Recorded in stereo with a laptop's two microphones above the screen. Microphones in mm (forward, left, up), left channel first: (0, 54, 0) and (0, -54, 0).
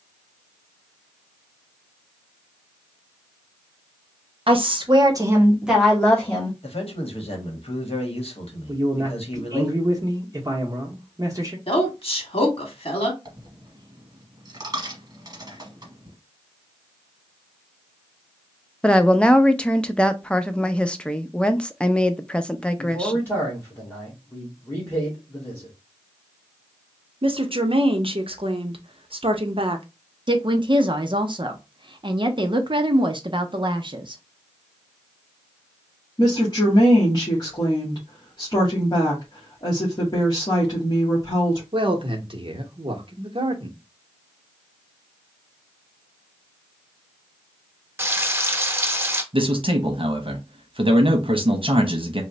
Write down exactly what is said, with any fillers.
I swear to him that I love him. The Frenchman's resentment proved very useful to me, You will not because he be really... angry with me if I am wrong, Master Ship? Don't choke a fella. But I will now return to that part of my history whence I made the present digression. Before retiring for the night, we repaid the visit. Mister Germain, she exclaimed, starting back. Dick winked his eyes also, and yet they looked rather moist about the lashes. Mister Germain, she exclaimed, starting back, as if the bare sight of me repelled. Well then, dear, walk in the garden. This was table, however, for there were no personal charges against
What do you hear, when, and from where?
4.5 s a woman speaking: 60° right (ahead or behind), 0.9 m; by 6.5 s 20° left (ahead or behind), 1.1 m
6.6 s a man speaking: 65° left (ahead or behind), 1.2 m
8.7 s a man speaking: 30° right (ahead or behind), 0.9 m
11.7 s a woman speaking: 60° left (ahead or behind), 1.6 m
13.2 s a dropped coin: 40° right (ahead or behind), 1.1 m
18.8 s a woman speaking: 10° left (ahead or behind), 0.6 m
22.8 s a man speaking: 20° left (ahead or behind), 1.3 m
27.2 s a woman speaking: 60° right (ahead or behind), 0.8 m
30.3 s a woman speaking: 50° right (ahead or behind), 0.6 m
36.2 s a woman speaking: 45° left (ahead or behind), 1.0 m
41.7 s a man speaking: 55° right (ahead or behind), 0.8 m
48.0 s frying: 20° right (ahead or behind), 0.9 m
49.3 s a man speaking: 55° right (ahead or behind), 0.9 m